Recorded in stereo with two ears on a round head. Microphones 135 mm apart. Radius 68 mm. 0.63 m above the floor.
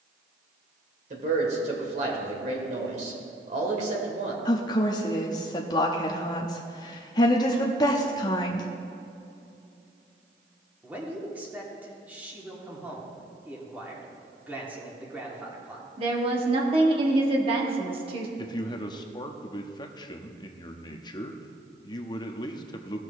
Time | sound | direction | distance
1.1 | a man speaking | 45° right (ahead or behind) | 2 m
4.5 | a woman speaking | 25° left (ahead or behind) | 0.7 m
10.8 | a man speaking | 10° right (ahead or behind) | 1.6 m
16.0 | a woman speaking | 35° right (ahead or behind) | 1.2 m
18.4 | a man speaking | 30° left (ahead or behind) | 0.7 m